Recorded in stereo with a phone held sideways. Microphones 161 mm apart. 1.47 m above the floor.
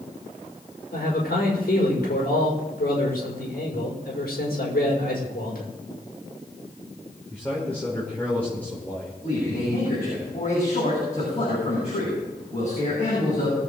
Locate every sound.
0.9 s a man speaking: 75° left (ahead or behind), 6 m
7.3 s a man speaking: 10° left (ahead or behind), 4.5 m
9.2 s a man speaking: 45° left (ahead or behind), 8.5 m